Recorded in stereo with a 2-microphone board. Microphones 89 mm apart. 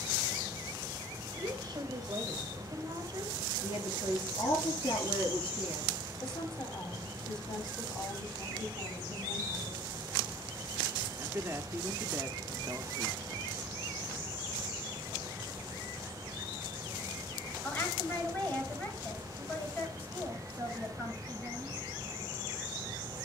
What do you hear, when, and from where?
1.4 s a woman speaking: 40° right (ahead or behind), 2.5 m
3.6 s a woman speaking: 80° left, 8.5 m
6.2 s a woman speaking: 60° left (ahead or behind), 4 m
11.2 s a man speaking: 20° right (ahead or behind), 0.6 m
17.6 s a woman speaking: 20° left (ahead or behind), 9 m